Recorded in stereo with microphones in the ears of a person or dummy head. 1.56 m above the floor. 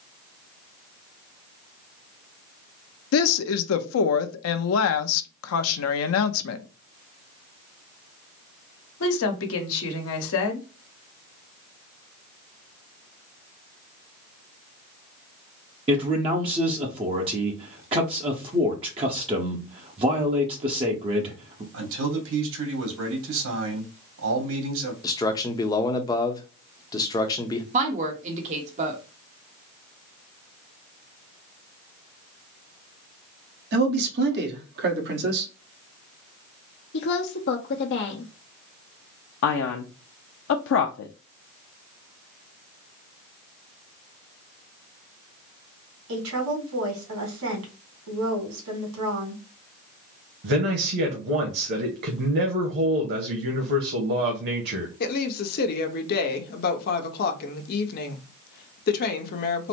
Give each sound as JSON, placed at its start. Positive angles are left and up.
{"t": 3.1, "sound": "a woman speaking", "side_deg": 75, "distance_m": 0.7}
{"t": 9.0, "sound": "a woman speaking", "side_deg": 80, "distance_m": 1.3}
{"t": 15.9, "sound": "a man speaking", "side_deg": -25, "distance_m": 0.9}
{"t": 21.7, "sound": "a man speaking", "side_deg": -75, "distance_m": 2.5}
{"t": 25.0, "sound": "a man speaking", "side_deg": 25, "distance_m": 0.8}
{"t": 27.7, "sound": "a woman speaking", "side_deg": -35, "distance_m": 1.1}
{"t": 33.7, "sound": "a man speaking", "side_deg": -55, "distance_m": 1.4}
{"t": 36.9, "sound": "a woman speaking", "side_deg": 65, "distance_m": 1.0}
{"t": 39.4, "sound": "a man speaking", "side_deg": 60, "distance_m": 0.5}
{"t": 46.1, "sound": "a woman speaking", "side_deg": -85, "distance_m": 2.0}
{"t": 50.4, "sound": "a man speaking", "side_deg": -55, "distance_m": 0.9}
{"t": 55.0, "sound": "a woman speaking", "side_deg": 60, "distance_m": 1.0}